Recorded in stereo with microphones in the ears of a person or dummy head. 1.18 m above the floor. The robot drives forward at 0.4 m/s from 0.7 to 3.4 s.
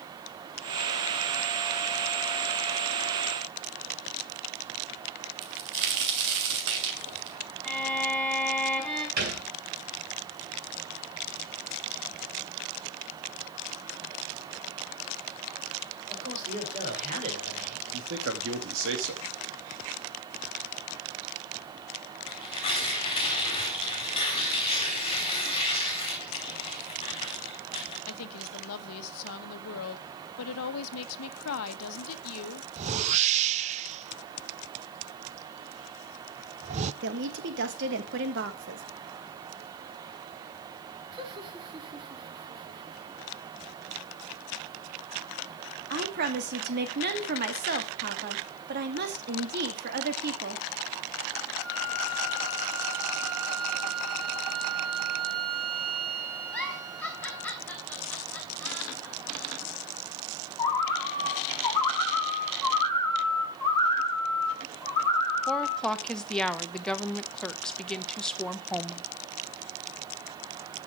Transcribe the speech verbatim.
Of course, the other fellow counted it today. You think I'm guilty, say so. I think it is the loveliest song in the world, but it always makes me cry, doesn't it, you? They'll need to be dusted and put in boxes. I promise you to make none for myself, Papa, but I must indeed for other people. Four o'clock is the hour. The government clerks begin to swarm homeward.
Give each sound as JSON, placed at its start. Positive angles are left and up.
{"t": 5.4, "sound": "a crack", "side_deg": -65, "distance_m": 3.0}
{"t": 7.7, "sound": "a violin", "side_deg": 0, "distance_m": 5.0}
{"t": 9.2, "sound": "a thud", "side_deg": -50, "distance_m": 4.0}
{"t": 16.1, "sound": "a man speaking", "side_deg": -45, "distance_m": 5.5}
{"t": 17.9, "sound": "a man speaking", "side_deg": -65, "distance_m": 1.9}
{"t": 22.3, "sound": "tearing paper", "side_deg": 30, "distance_m": 4.0}
{"t": 28.1, "sound": "a woman speaking", "side_deg": 85, "distance_m": 1.1}
{"t": 32.8, "sound": "a whoosh", "side_deg": -35, "distance_m": 0.6}
{"t": 37.0, "sound": "a woman speaking", "side_deg": -60, "distance_m": 1.6}
{"t": 41.1, "sound": "laughter", "side_deg": -25, "distance_m": 2.5}
{"t": 45.9, "sound": "a woman speaking", "side_deg": -50, "distance_m": 1.7}
{"t": 51.6, "sound": "a flute", "side_deg": -20, "distance_m": 5.5}
{"t": 56.5, "sound": "a giggle", "side_deg": 5, "distance_m": 3.0}
{"t": 60.6, "sound": "a bird", "side_deg": 25, "distance_m": 3.0}
{"t": 65.5, "sound": "a woman speaking", "side_deg": 5, "distance_m": 0.9}